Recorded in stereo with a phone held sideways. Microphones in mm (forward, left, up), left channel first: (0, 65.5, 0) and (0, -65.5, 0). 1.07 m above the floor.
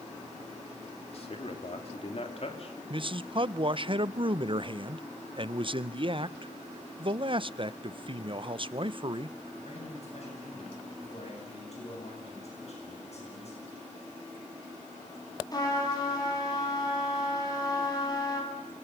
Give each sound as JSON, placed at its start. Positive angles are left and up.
{"t": 1.1, "sound": "a man speaking", "side_deg": 50, "distance_m": 3.0}
{"t": 2.9, "sound": "a man speaking", "side_deg": -40, "distance_m": 0.5}
{"t": 9.6, "sound": "a man speaking", "side_deg": 55, "distance_m": 9.0}
{"t": 15.5, "sound": "a trumpet", "side_deg": 30, "distance_m": 6.0}